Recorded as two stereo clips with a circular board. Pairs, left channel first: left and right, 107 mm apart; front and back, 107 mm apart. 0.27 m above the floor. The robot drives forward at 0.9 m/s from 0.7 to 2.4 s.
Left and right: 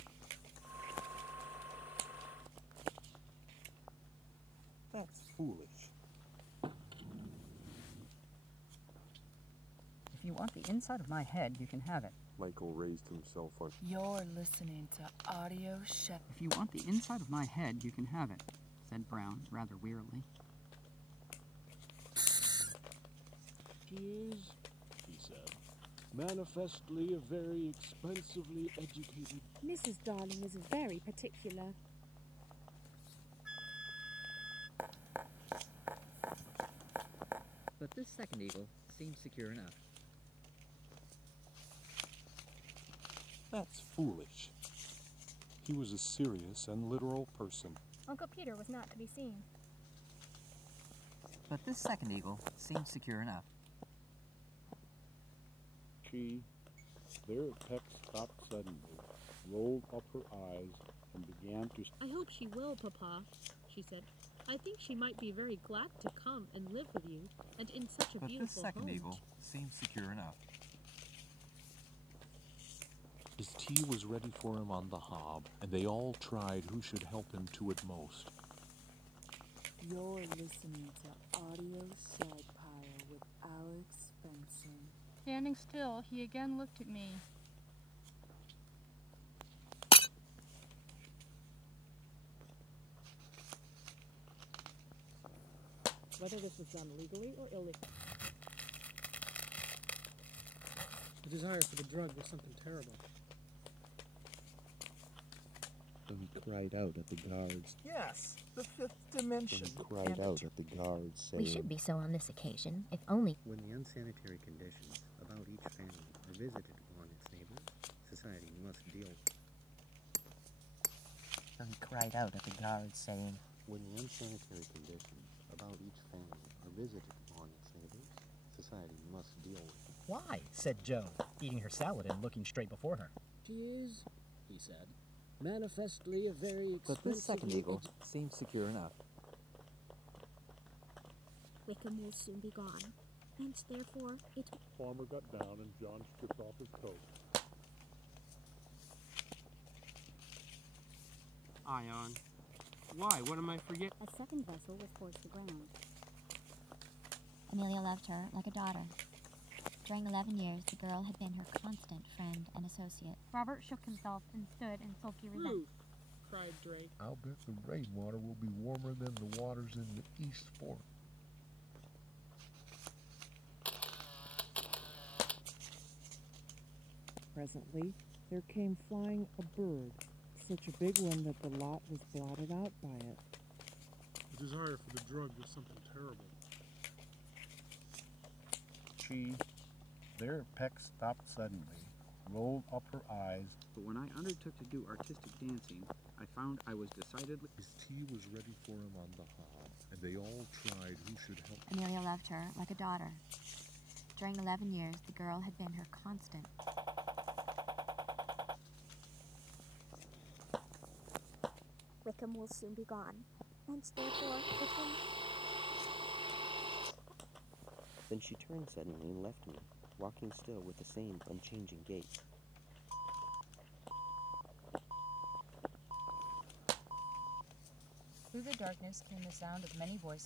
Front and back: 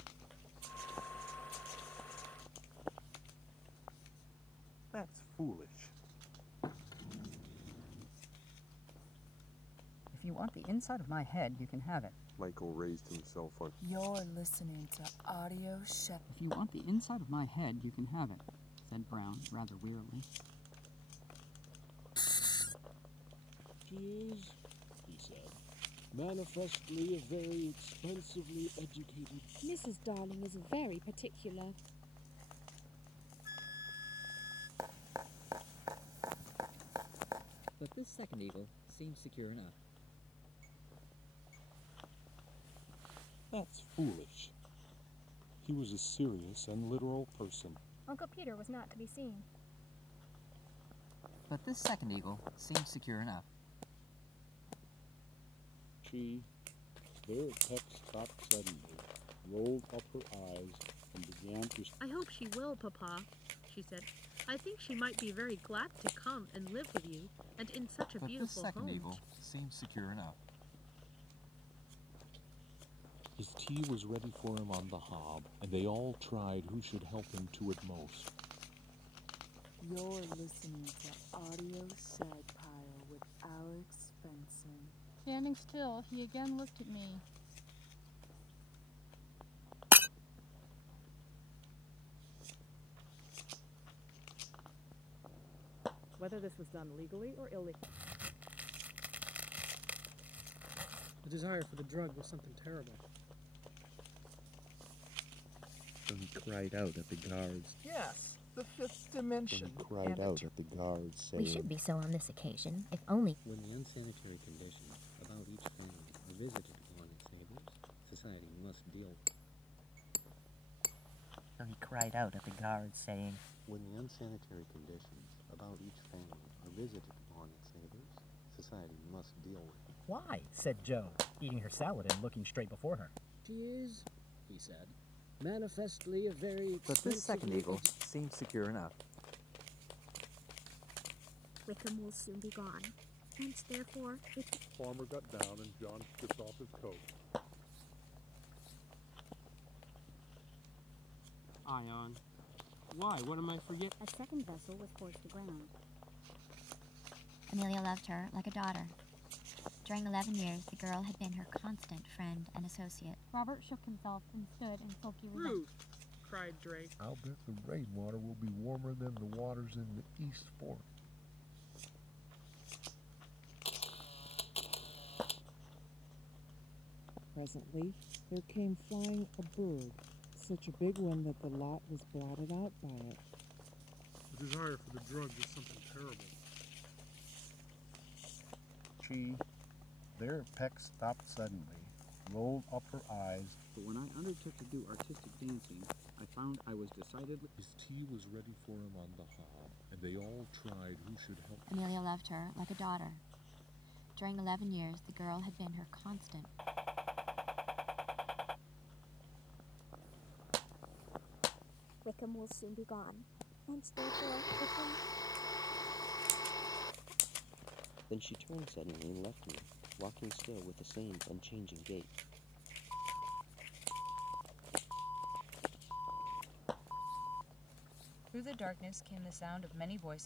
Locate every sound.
4.9 s a man speaking: 80° right
6.6 s a drawer: 50° right
10.1 s a man speaking: 40° left
12.4 s a man speaking: 55° right
13.8 s a woman speaking: 20° right
16.3 s a man speaking: 5° left
22.2 s a hiss: 45° right
23.9 s a man speaking: 10° right
29.6 s a woman speaking: 25° right
33.5 s a flute: 165° right
34.8 s dripping: 150° right
37.8 s a man speaking: 10° left
43.5 s a man speaking: 5° left
48.1 s a woman speaking: 40° left
51.5 s a man speaking: 40° right
56.0 s a man speaking: 20° left
62.0 s a woman speaking: 80° right
68.2 s a man speaking: 30° left
73.4 s a man speaking: straight behind
79.8 s a woman speaking: 50° right
85.3 s a woman speaking: 5° left
89.9 s breaking glass: 110° left
96.2 s a woman speaking: 110° right
97.8 s a crack: 140° left
101.2 s a man speaking: 130° right
106.1 s a man speaking: 100° right
107.8 s a woman speaking: 55° left
109.5 s a man speaking: 135° right
111.4 s a woman speaking: 145° left
113.5 s a man speaking: 25° right
119.3 s hammering: 145° right
121.6 s a man speaking: 115° left
123.7 s a man speaking: 45° right
130.1 s a man speaking: 20° left
133.4 s a man speaking: 130° right
136.9 s a man speaking: 60° right
141.7 s a woman speaking: 115° right
144.7 s a man speaking: 70° right
151.7 s a man speaking: 15° right
154.0 s a woman speaking: 130° right
157.5 s a woman speaking: 85° right
163.3 s a woman speaking: 10° left
165.3 s a woman speaking: 80° right
167.0 s a man speaking: 150° left
173.7 s a camera shutter: 10° left
177.3 s a woman speaking: 20° right
184.3 s a man speaking: 50° right
189.0 s a man speaking: 40° left
193.8 s a man speaking: 175° left
197.6 s a man speaking: 140° right
201.7 s a woman speaking: 140° right
206.6 s a gunshot: 85° right
212.1 s a woman speaking: 30° right
214.0 s a blender: 55° right
218.1 s a man speaking: 25° right
222.9 s an alarm: 70° right
228.3 s a woman speaking: 95° right